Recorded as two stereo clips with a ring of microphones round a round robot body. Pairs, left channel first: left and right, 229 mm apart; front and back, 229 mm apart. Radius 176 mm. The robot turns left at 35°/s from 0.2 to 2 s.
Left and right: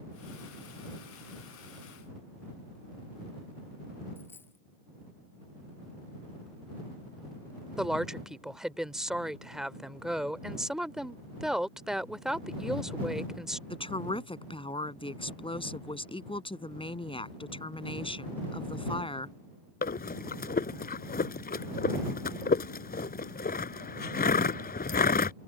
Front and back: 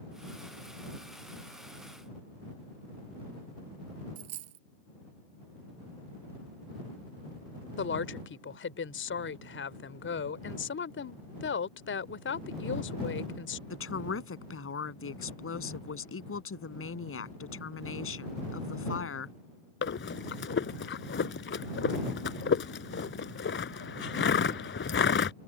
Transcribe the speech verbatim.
The larger people had been sorry to have them go, and some of them felt that without the eel's wake and st- the terrific power of the explosive was equal to the maniac determination of the fire.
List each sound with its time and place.
4.2 s a dropped coin: 175° left
7.8 s a woman speaking: straight ahead
13.7 s a woman speaking: 25° left
19.8 s breathing: 40° left